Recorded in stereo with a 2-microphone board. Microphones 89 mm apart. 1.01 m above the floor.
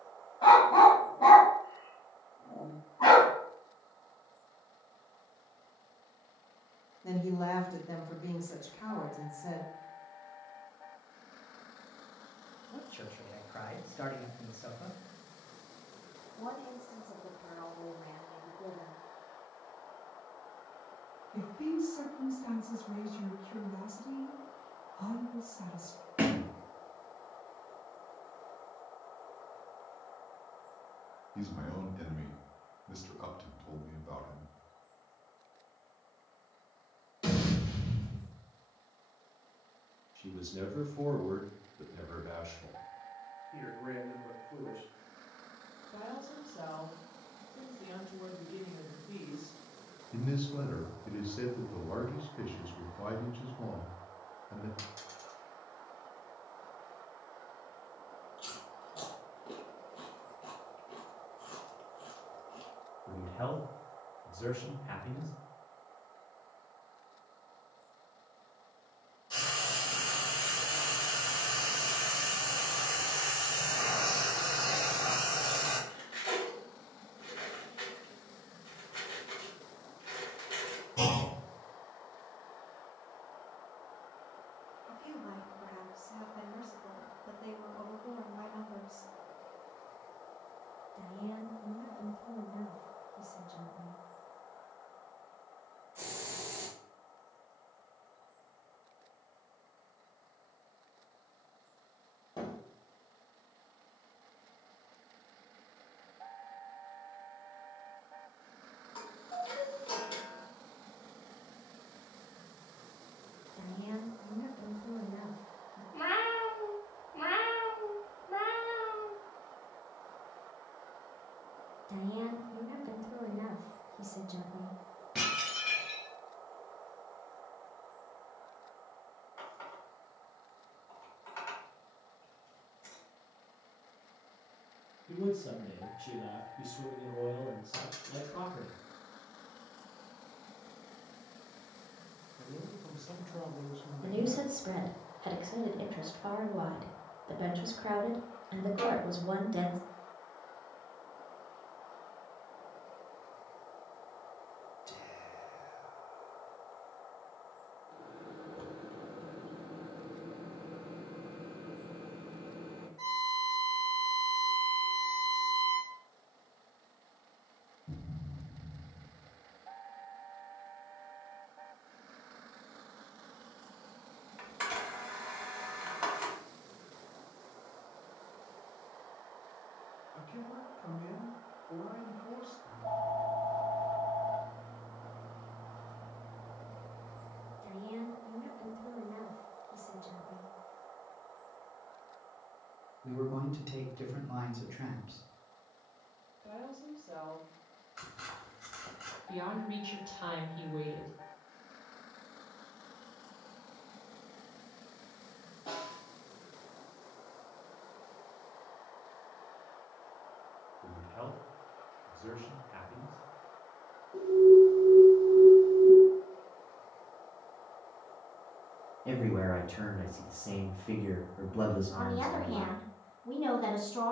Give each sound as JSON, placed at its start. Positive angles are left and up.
{"t": 0.4, "sound": "a dog barking", "side_deg": 60, "distance_m": 1.5}
{"t": 7.0, "sound": "a woman speaking", "side_deg": 35, "distance_m": 0.7}
{"t": 12.7, "sound": "a man speaking", "side_deg": 25, "distance_m": 0.6}
{"t": 16.4, "sound": "a woman speaking", "side_deg": 60, "distance_m": 0.5}
{"t": 21.3, "sound": "a woman speaking", "side_deg": 80, "distance_m": 1.5}
{"t": 26.2, "sound": "a thud", "side_deg": -20, "distance_m": 0.7}
{"t": 31.4, "sound": "a man speaking", "side_deg": 0, "distance_m": 0.7}
{"t": 37.2, "sound": "an explosion", "side_deg": 55, "distance_m": 1.4}
{"t": 40.1, "sound": "a man speaking", "side_deg": -35, "distance_m": 0.9}
{"t": 43.5, "sound": "a man speaking", "side_deg": 30, "distance_m": 0.9}
{"t": 45.9, "sound": "a woman speaking", "side_deg": 65, "distance_m": 1.2}
{"t": 50.1, "sound": "a man speaking", "side_deg": 15, "distance_m": 0.7}
{"t": 54.8, "sound": "a dropped coin", "side_deg": -30, "distance_m": 0.8}
{"t": 58.4, "sound": "chewing", "side_deg": 75, "distance_m": 0.7}
{"t": 63.1, "sound": "a man speaking", "side_deg": 35, "distance_m": 1.6}
{"t": 69.3, "sound": "frying", "side_deg": 65, "distance_m": 1.4}
{"t": 75.9, "sound": "cutlery clinking", "side_deg": 85, "distance_m": 1.5}
{"t": 81.0, "sound": "a clunk", "side_deg": 35, "distance_m": 0.9}
{"t": 84.9, "sound": "a woman speaking", "side_deg": 55, "distance_m": 1.2}
{"t": 91.0, "sound": "a woman speaking", "side_deg": 45, "distance_m": 1.2}
{"t": 96.0, "sound": "a hiss", "side_deg": -25, "distance_m": 0.7}
{"t": 102.4, "sound": "a thud", "side_deg": 55, "distance_m": 1.6}
{"t": 109.0, "sound": "a chime", "side_deg": 70, "distance_m": 0.6}
{"t": 113.5, "sound": "a woman speaking", "side_deg": 50, "distance_m": 1.0}
{"t": 115.9, "sound": "a cat meowing", "side_deg": 30, "distance_m": 0.5}
{"t": 121.9, "sound": "a woman speaking", "side_deg": -40, "distance_m": 0.6}
{"t": 125.2, "sound": "dishes clattering", "side_deg": -5, "distance_m": 1.1}
{"t": 129.4, "sound": "a running tap", "side_deg": 30, "distance_m": 1.5}
{"t": 135.1, "sound": "a man speaking", "side_deg": 70, "distance_m": 1.6}
{"t": 137.7, "sound": "a dropped coin", "side_deg": 50, "distance_m": 1.4}
{"t": 142.4, "sound": "a man speaking", "side_deg": 5, "distance_m": 0.5}
{"t": 144.0, "sound": "a woman speaking", "side_deg": -60, "distance_m": 0.7}
{"t": 148.8, "sound": "a snare drum", "side_deg": 75, "distance_m": 1.1}
{"t": 154.9, "sound": "whispering", "side_deg": 40, "distance_m": 0.7}
{"t": 157.9, "sound": "a microwave", "side_deg": -75, "distance_m": 0.6}
{"t": 163.0, "sound": "a violin", "side_deg": 45, "distance_m": 1.1}
{"t": 167.9, "sound": "a thud", "side_deg": 50, "distance_m": 0.6}
{"t": 174.4, "sound": "a camera shutter", "side_deg": -15, "distance_m": 0.8}
{"t": 180.1, "sound": "a man speaking", "side_deg": 55, "distance_m": 1.4}
{"t": 182.7, "sound": "a phone ringing", "side_deg": 20, "distance_m": 0.7}
{"t": 187.6, "sound": "a woman speaking", "side_deg": -30, "distance_m": 0.9}
{"t": 193.0, "sound": "a man speaking", "side_deg": -30, "distance_m": 0.9}
{"t": 196.4, "sound": "a woman speaking", "side_deg": -55, "distance_m": 1.0}
{"t": 198.0, "sound": "scissors", "side_deg": -5, "distance_m": 1.2}
{"t": 199.3, "sound": "a woman speaking", "side_deg": -60, "distance_m": 0.8}
{"t": 205.7, "sound": "a snare drum", "side_deg": 65, "distance_m": 1.4}
{"t": 210.8, "sound": "a man speaking", "side_deg": -20, "distance_m": 0.7}
{"t": 214.1, "sound": "an alarm", "side_deg": -70, "distance_m": 0.8}
{"t": 219.1, "sound": "a man speaking", "side_deg": 15, "distance_m": 0.6}
{"t": 222.0, "sound": "a woman speaking", "side_deg": 65, "distance_m": 1.7}